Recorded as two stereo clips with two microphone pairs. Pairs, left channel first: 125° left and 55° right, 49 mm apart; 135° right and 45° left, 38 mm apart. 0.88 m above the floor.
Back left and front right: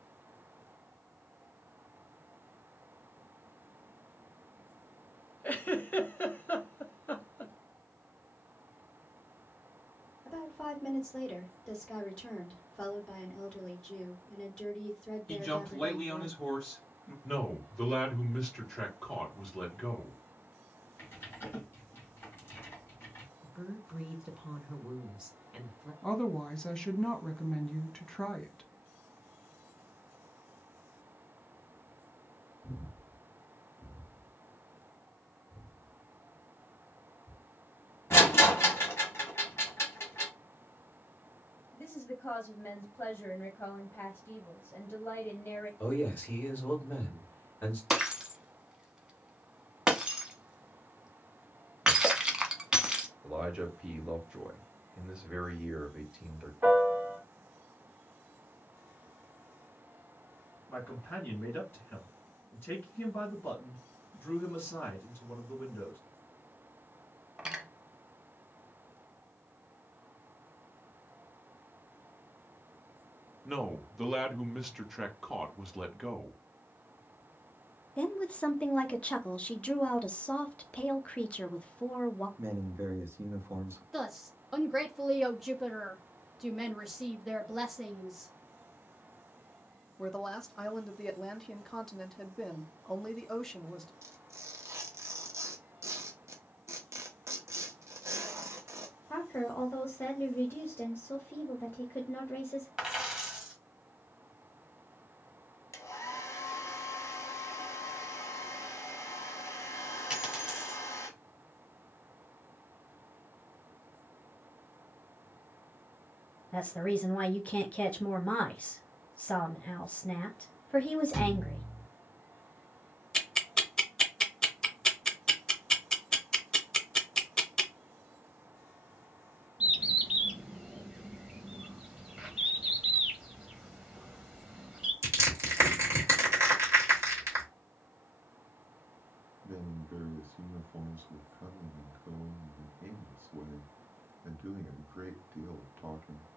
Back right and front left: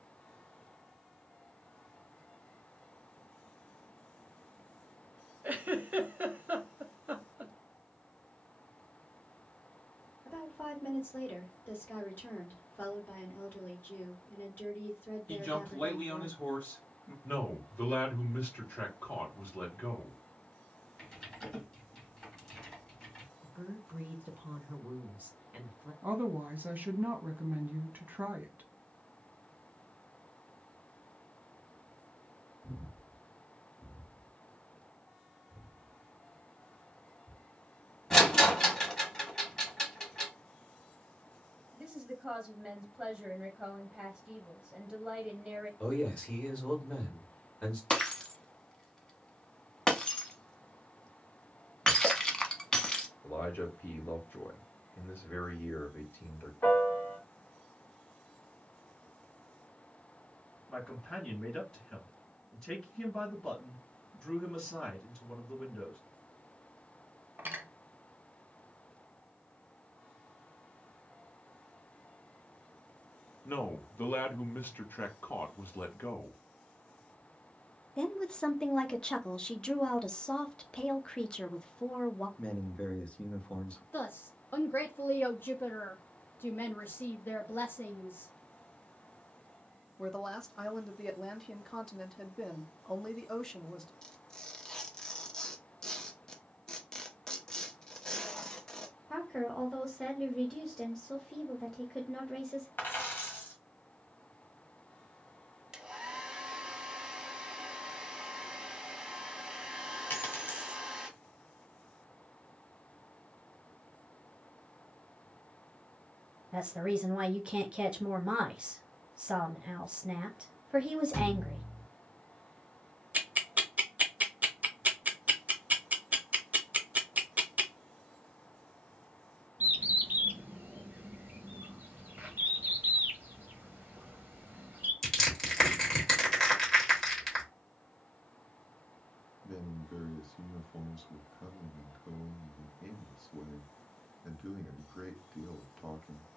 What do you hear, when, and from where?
5.4 s a giggle: 75° left, 0.5 m
10.2 s a woman speaking: 165° right, 1.8 m
15.3 s a man speaking: 170° right, 1.9 m
17.2 s a man speaking: 160° right, 1.8 m
21.0 s typing on a keyboard: 160° left, 1.9 m
23.4 s a woman speaking: 15° left, 1.4 m
26.0 s a woman speaking: 50° left, 0.8 m
32.6 s breathing: 165° left, 1.7 m
38.1 s a rattle: 155° left, 1.5 m
41.7 s a woman speaking: 120° left, 0.8 m
45.8 s a man speaking: 170° left, 1.6 m
47.9 s breaking glass: 110° right, 0.8 m
53.2 s a man speaking: 130° right, 1.3 m
56.6 s a piano: 105° right, 1.0 m
60.7 s a man speaking: 155° left, 1.8 m
67.4 s cutlery clinking: 20° left, 0.8 m
73.5 s a man speaking: 145° right, 0.7 m
78.0 s a woman speaking: 170° left, 0.5 m
82.4 s a man speaking: 80° right, 0.8 m
83.9 s a woman speaking: 145° right, 0.9 m
90.0 s a woman speaking: 175° right, 0.5 m
94.0 s tearing paper: 65° right, 0.6 m
99.1 s a woman speaking: 145° left, 0.8 m
102.8 s a dropped coin: 135° right, 1.4 m
105.7 s a hair dryer: 115° left, 0.7 m
110.1 s a dropped coin: 130° right, 1.2 m
116.5 s a woman speaking: 85° left, 0.8 m
121.1 s a thud: 145° right, 1.4 m
123.1 s ticking: 55° left, 0.6 m
129.6 s a bird: 10° left, 0.9 m
135.0 s crushing: 60° right, 1.4 m
139.4 s a man speaking: 55° right, 0.9 m